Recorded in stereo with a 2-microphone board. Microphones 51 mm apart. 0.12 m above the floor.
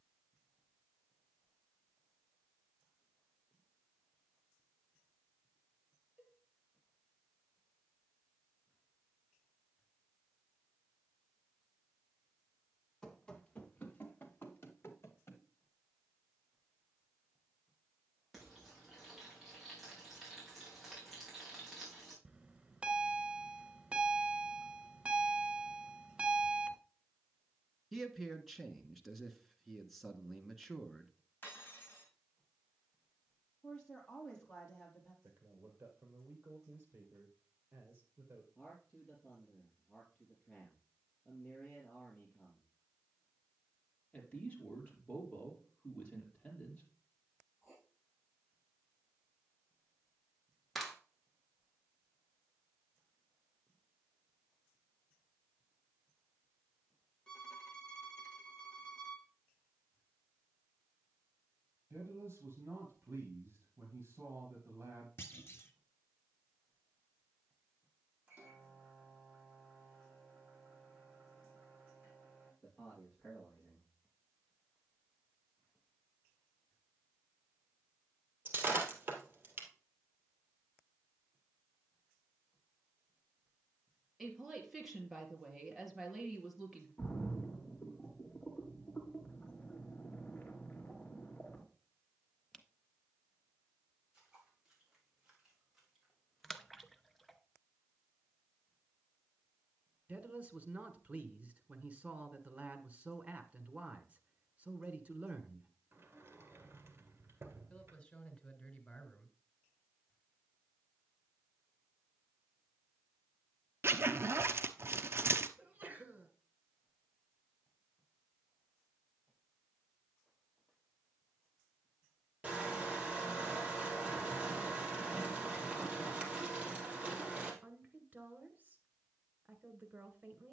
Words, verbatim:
He appeared changed, as if he had suddenly matured. Of course, they're always glad to have the pets. Vecna looked up from a week-old newspaper as, without... Hark to the thunder, hark to the tramp, a myriad army comes. At these words, Bobo, who was in attendance, Daedalus was not pleased when he saw that the lad... The thought is paralyzing. A polite fiction, by the way, as my lady was looking... Daedalus was not pleased when he saw that the lad was so apt and wise, so ready to learn. Philip was thrown into a dirty barroom. Hundred dollars? Echoed the girl faintly.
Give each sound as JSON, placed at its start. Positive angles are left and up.
{"t": 6.2, "sound": "a cowbell", "side_deg": -25, "distance_m": 2.0}
{"t": 13.0, "sound": "running footsteps", "side_deg": 10, "distance_m": 2.0}
{"t": 18.3, "sound": "frying", "side_deg": -5, "distance_m": 5.5}
{"t": 22.2, "sound": "a bell", "side_deg": -20, "distance_m": 0.8}
{"t": 27.9, "sound": "a man speaking", "side_deg": 0, "distance_m": 1.2}
{"t": 31.4, "sound": "cutlery clinking", "side_deg": 35, "distance_m": 5.0}
{"t": 33.6, "sound": "a woman speaking", "side_deg": 15, "distance_m": 4.5}
{"t": 35.2, "sound": "a man speaking", "side_deg": -45, "distance_m": 3.0}
{"t": 38.5, "sound": "a man speaking", "side_deg": 5, "distance_m": 3.5}
{"t": 44.1, "sound": "a man speaking", "side_deg": 20, "distance_m": 4.0}
{"t": 47.6, "sound": "writing", "side_deg": -10, "distance_m": 7.5}
{"t": 50.8, "sound": "a clap", "side_deg": 0, "distance_m": 1.9}
{"t": 57.3, "sound": "a violin", "side_deg": 15, "distance_m": 1.6}
{"t": 61.9, "sound": "a man speaking", "side_deg": -50, "distance_m": 4.0}
{"t": 65.2, "sound": "a clunk", "side_deg": 50, "distance_m": 1.2}
{"t": 68.3, "sound": "a microwave", "side_deg": -30, "distance_m": 4.5}
{"t": 72.6, "sound": "a man speaking", "side_deg": 5, "distance_m": 5.5}
{"t": 78.5, "sound": "breaking glass", "side_deg": -45, "distance_m": 2.5}
{"t": 84.2, "sound": "a woman speaking", "side_deg": -5, "distance_m": 3.0}
{"t": 87.0, "sound": "a splash", "side_deg": 30, "distance_m": 2.0}
{"t": 92.5, "sound": "a camera shutter", "side_deg": 10, "distance_m": 0.8}
{"t": 94.1, "sound": "footsteps", "side_deg": -15, "distance_m": 6.0}
{"t": 96.4, "sound": "a splash", "side_deg": 0, "distance_m": 0.7}
{"t": 100.1, "sound": "a man speaking", "side_deg": -25, "distance_m": 1.2}
{"t": 105.9, "sound": "a sliding door", "side_deg": -50, "distance_m": 1.5}
{"t": 107.7, "sound": "a man speaking", "side_deg": 25, "distance_m": 1.6}
{"t": 113.8, "sound": "a zipper", "side_deg": -55, "distance_m": 0.7}
{"t": 115.6, "sound": "a sneeze", "side_deg": -30, "distance_m": 1.5}
{"t": 122.4, "sound": "crushing", "side_deg": -25, "distance_m": 3.0}
{"t": 127.6, "sound": "a woman speaking", "side_deg": -35, "distance_m": 1.4}